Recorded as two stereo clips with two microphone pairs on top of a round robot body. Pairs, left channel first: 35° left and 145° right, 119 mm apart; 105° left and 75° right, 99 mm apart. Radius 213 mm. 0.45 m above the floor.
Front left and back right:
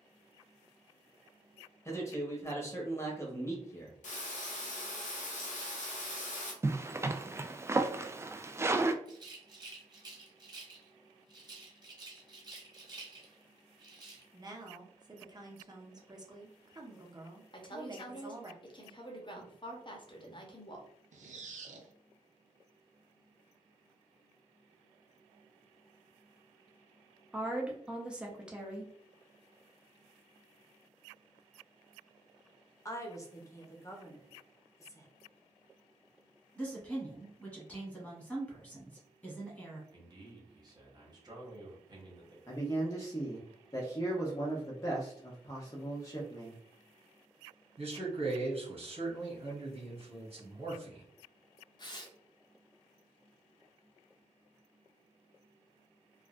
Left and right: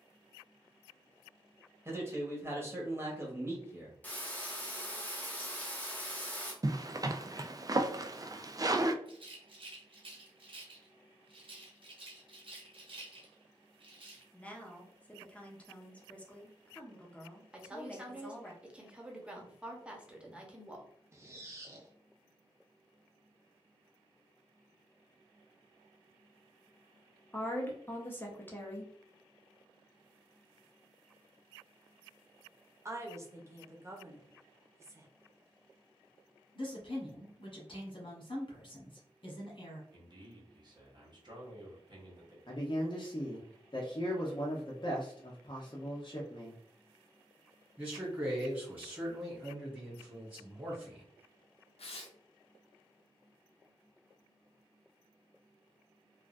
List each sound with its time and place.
1.9 s a man speaking: 25° right, 1.2 m
4.0 s frying: 30° left, 0.8 m
6.6 s a zipper: 90° right, 0.6 m
9.1 s a rattle: 90° right, 1.4 m
14.3 s a woman speaking: straight behind, 1.1 m
17.5 s a woman speaking: straight ahead, 1.0 m
21.1 s a squeak: 135° right, 0.5 m
27.3 s a woman speaking: 150° left, 1.1 m
32.9 s a woman speaking: 25° right, 1.0 m
36.5 s a woman speaking: 115° left, 1.7 m
39.9 s a man speaking: 100° right, 1.4 m
42.5 s a man speaking: 90° left, 0.8 m
47.8 s a man speaking: 150° right, 1.8 m
51.8 s tearing paper: 90° left, 0.7 m